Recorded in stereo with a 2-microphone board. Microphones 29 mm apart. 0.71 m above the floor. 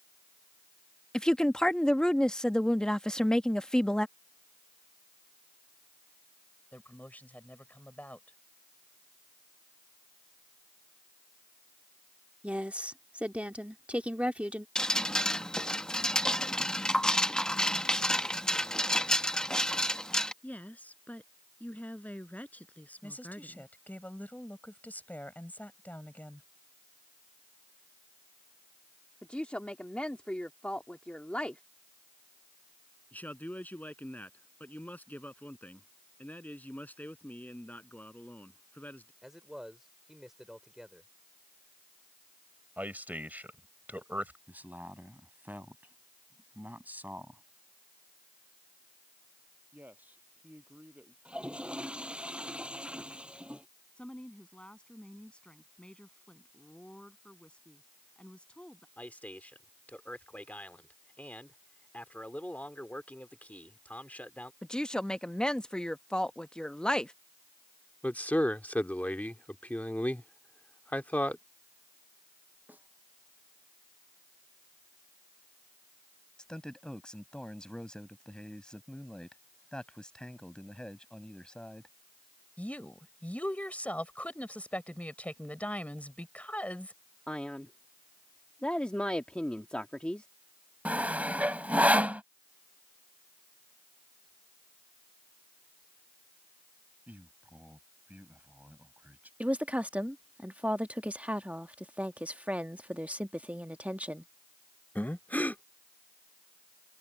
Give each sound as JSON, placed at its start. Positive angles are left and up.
{"t": 1.1, "sound": "a woman speaking", "side_deg": 25}
{"t": 6.7, "sound": "a man speaking", "side_deg": 75}
{"t": 12.4, "sound": "a woman speaking", "side_deg": -50}
{"t": 14.8, "sound": "dripping", "side_deg": 25}
{"t": 20.4, "sound": "a woman speaking", "side_deg": 65}
{"t": 23.0, "sound": "a woman speaking", "side_deg": 80}
{"t": 29.2, "sound": "a woman speaking", "side_deg": 45}
{"t": 33.1, "sound": "a man speaking", "side_deg": 75}
{"t": 39.2, "sound": "a man speaking", "side_deg": -15}
{"t": 42.8, "sound": "a man speaking", "side_deg": -80}
{"t": 44.5, "sound": "a man speaking", "side_deg": -80}
{"t": 49.7, "sound": "a man speaking", "side_deg": -80}
{"t": 51.2, "sound": "a toilet flushing", "side_deg": -35}
{"t": 54.0, "sound": "a woman speaking", "side_deg": 40}
{"t": 59.0, "sound": "a man speaking", "side_deg": 65}
{"t": 64.6, "sound": "a woman speaking", "side_deg": 25}
{"t": 68.0, "sound": "a man speaking", "side_deg": 70}
{"t": 72.7, "sound": "a snare drum", "side_deg": -85}
{"t": 76.4, "sound": "a man speaking", "side_deg": 30}
{"t": 82.6, "sound": "a woman speaking", "side_deg": 60}
{"t": 87.3, "sound": "a man speaking", "side_deg": 40}
{"t": 90.8, "sound": "sawing", "side_deg": -60}
{"t": 97.1, "sound": "a man speaking", "side_deg": -80}
{"t": 99.4, "sound": "a woman speaking", "side_deg": -55}
{"t": 105.0, "sound": "breathing", "side_deg": 75}